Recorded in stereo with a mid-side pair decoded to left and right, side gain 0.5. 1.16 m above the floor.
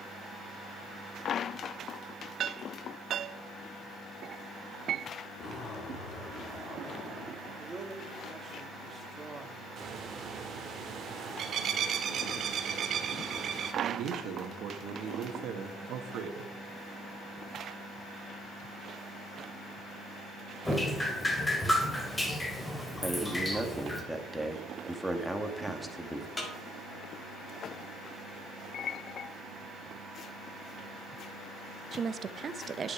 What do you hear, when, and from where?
5.4 s a zipper: 55° left, 3.5 m
7.6 s a man speaking: 25° right, 3 m
9.8 s a bird: 50° right, 1.7 m
13.8 s a man speaking: 70° right, 2 m
20.6 s dripping: 20° left, 3 m
23.0 s a man speaking: straight ahead, 2.5 m
26.4 s a snare drum: 20° left, 5.5 m
31.9 s a woman speaking: 40° right, 1.2 m